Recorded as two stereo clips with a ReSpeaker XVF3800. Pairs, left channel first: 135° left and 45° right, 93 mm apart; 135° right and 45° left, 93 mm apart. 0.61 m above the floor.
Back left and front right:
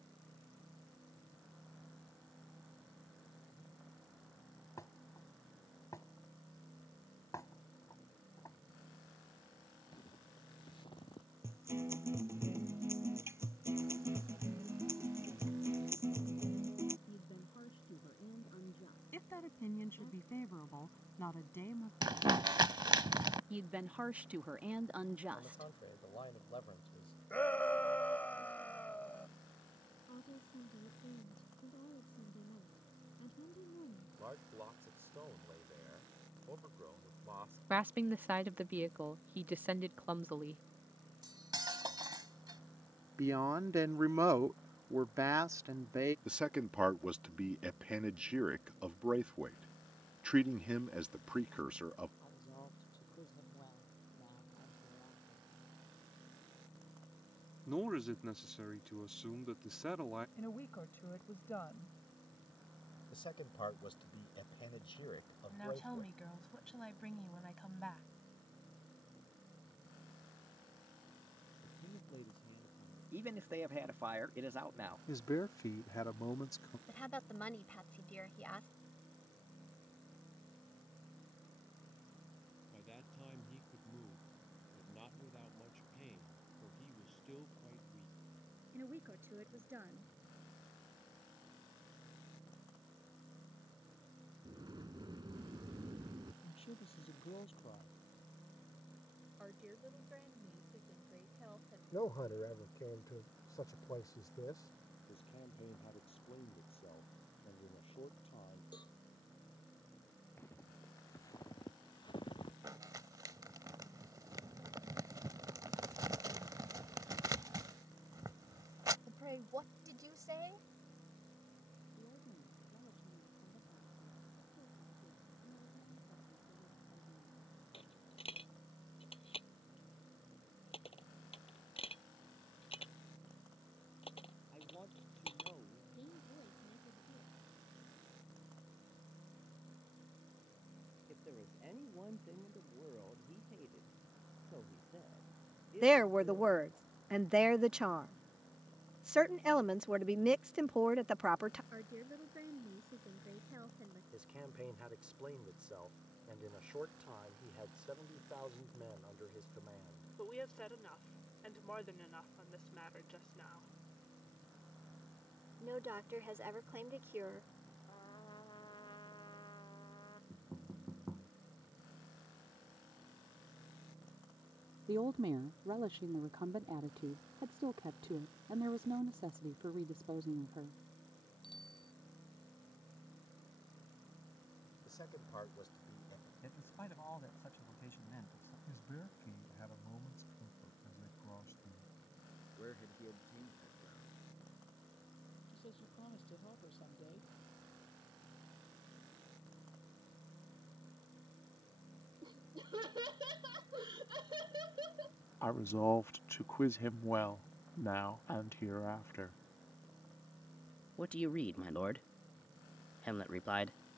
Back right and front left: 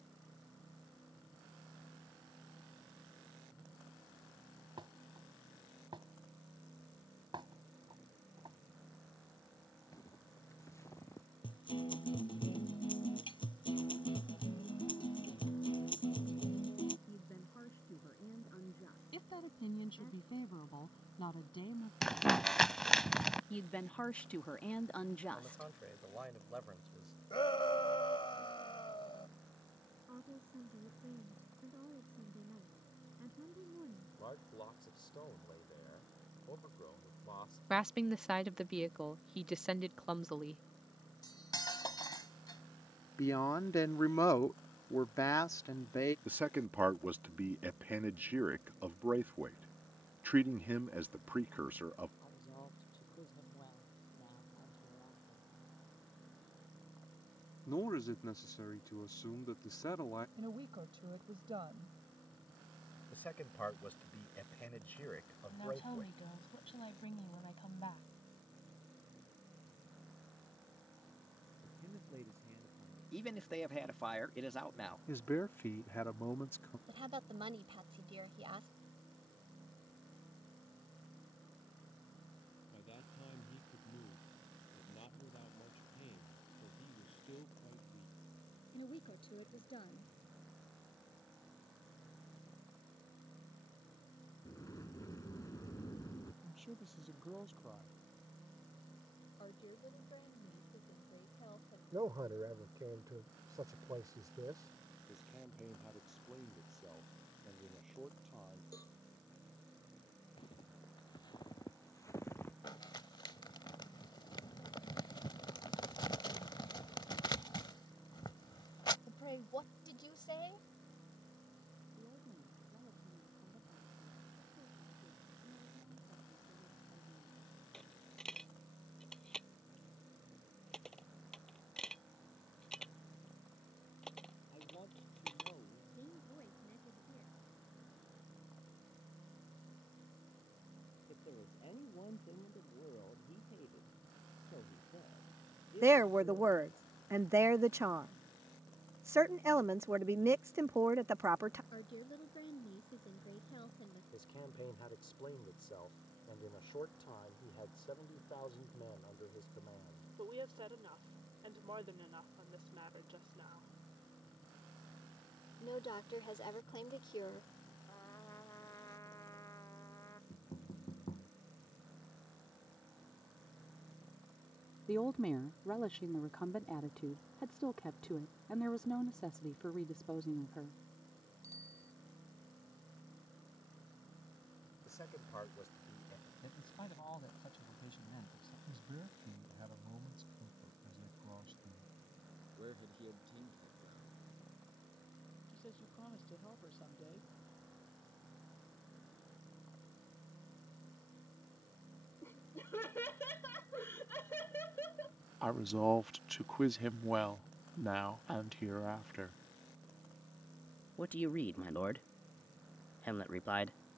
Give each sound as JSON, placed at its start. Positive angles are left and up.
{"t": 4.8, "sound": "dishes clattering", "azimuth_deg": 80}
{"t": 9.9, "sound": "footsteps", "azimuth_deg": 175}
{"t": 11.4, "sound": "a guitar", "azimuth_deg": -110}
{"t": 17.1, "sound": "a woman speaking", "azimuth_deg": 160}
{"t": 19.1, "sound": "a woman speaking", "azimuth_deg": -160}
{"t": 22.0, "sound": "crumpling", "azimuth_deg": -50}
{"t": 23.5, "sound": "a woman speaking", "azimuth_deg": -90}
{"t": 25.3, "sound": "a man speaking", "azimuth_deg": 130}
{"t": 27.3, "sound": "a shout", "azimuth_deg": -155}
{"t": 30.1, "sound": "a woman speaking", "azimuth_deg": 115}
{"t": 34.2, "sound": "a man speaking", "azimuth_deg": -110}
{"t": 37.7, "sound": "a woman speaking", "azimuth_deg": -25}
{"t": 41.2, "sound": "cutlery clinking", "azimuth_deg": -90}
{"t": 43.2, "sound": "a woman speaking", "azimuth_deg": -90}
{"t": 46.2, "sound": "a man speaking", "azimuth_deg": 15}
{"t": 52.2, "sound": "a woman speaking", "azimuth_deg": 180}
{"t": 57.7, "sound": "a man speaking", "azimuth_deg": -130}
{"t": 60.4, "sound": "a woman speaking", "azimuth_deg": 65}
{"t": 63.1, "sound": "a man speaking", "azimuth_deg": 155}
{"t": 65.5, "sound": "a woman speaking", "azimuth_deg": -145}
{"t": 71.6, "sound": "a man speaking", "azimuth_deg": 105}
{"t": 73.1, "sound": "a man speaking", "azimuth_deg": -55}
{"t": 75.1, "sound": "a man speaking", "azimuth_deg": 170}
{"t": 76.9, "sound": "a woman speaking", "azimuth_deg": 60}
{"t": 82.7, "sound": "a man speaking", "azimuth_deg": -140}
{"t": 88.7, "sound": "a woman speaking", "azimuth_deg": -115}
{"t": 94.5, "sound": "a sliding door", "azimuth_deg": -85}
{"t": 96.4, "sound": "a man speaking", "azimuth_deg": 135}
{"t": 99.4, "sound": "a woman speaking", "azimuth_deg": -125}
{"t": 101.9, "sound": "a man speaking", "azimuth_deg": 90}
{"t": 105.1, "sound": "a man speaking", "azimuth_deg": 130}
{"t": 108.7, "sound": "a cowbell", "azimuth_deg": 175}
{"t": 110.4, "sound": "footsteps", "azimuth_deg": -160}
{"t": 112.6, "sound": "crumpling", "azimuth_deg": -95}
{"t": 119.1, "sound": "a woman speaking", "azimuth_deg": -100}
{"t": 122.0, "sound": "a woman speaking", "azimuth_deg": 100}
{"t": 127.7, "sound": "a dropped coin", "azimuth_deg": 140}
{"t": 134.5, "sound": "a man speaking", "azimuth_deg": -145}
{"t": 135.9, "sound": "a woman speaking", "azimuth_deg": 155}
{"t": 141.1, "sound": "a woman speaking", "azimuth_deg": -130}
{"t": 145.8, "sound": "a woman speaking", "azimuth_deg": 30}
{"t": 151.7, "sound": "a woman speaking", "azimuth_deg": -105}
{"t": 154.1, "sound": "a man speaking", "azimuth_deg": -125}
{"t": 160.2, "sound": "a woman speaking", "azimuth_deg": 50}
{"t": 165.6, "sound": "a woman speaking", "azimuth_deg": -110}
{"t": 167.9, "sound": "a trumpet", "azimuth_deg": 170}
{"t": 170.3, "sound": "knocking", "azimuth_deg": -125}
{"t": 174.9, "sound": "a woman speaking", "azimuth_deg": -55}
{"t": 181.4, "sound": "a bicycle bell", "azimuth_deg": 105}
{"t": 184.8, "sound": "a man speaking", "azimuth_deg": 175}
{"t": 186.4, "sound": "a man speaking", "azimuth_deg": -160}
{"t": 188.7, "sound": "a man speaking", "azimuth_deg": 75}
{"t": 192.6, "sound": "a man speaking", "azimuth_deg": 70}
{"t": 195.5, "sound": "a man speaking", "azimuth_deg": 145}
{"t": 202.2, "sound": "laughter", "azimuth_deg": -70}
{"t": 205.4, "sound": "a woman speaking", "azimuth_deg": 130}
{"t": 211.0, "sound": "a man speaking", "azimuth_deg": -175}